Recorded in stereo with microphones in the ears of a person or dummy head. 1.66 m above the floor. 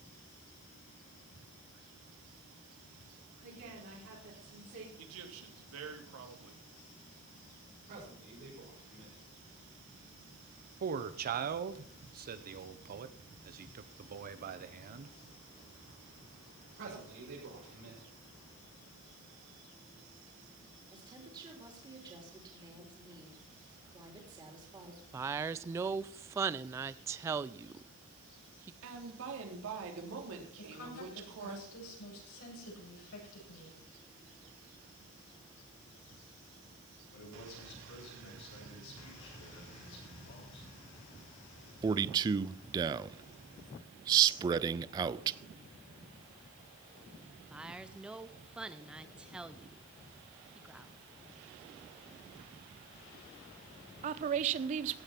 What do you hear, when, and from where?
3.4 s a woman speaking: 60° right (ahead or behind), 4 m
5.0 s a man speaking: 85° right, 2.5 m
7.9 s a man speaking: 45° right (ahead or behind), 6.5 m
10.8 s a man speaking: 45° right (ahead or behind), 1.1 m
16.8 s a man speaking: 65° right (ahead or behind), 7 m
20.9 s a woman speaking: 25° right (ahead or behind), 3 m
25.1 s a woman speaking: 15° right (ahead or behind), 0.5 m
28.8 s a woman speaking: 75° right (ahead or behind), 3.5 m
30.6 s a woman speaking: 80° left, 8 m
37.1 s a man speaking: 70° left (ahead or behind), 9.5 m
41.8 s a man speaking: 20° right (ahead or behind), 0.6 m
47.5 s a woman speaking: 5° right (ahead or behind), 0.6 m
54.0 s a woman speaking: 40° right (ahead or behind), 1.0 m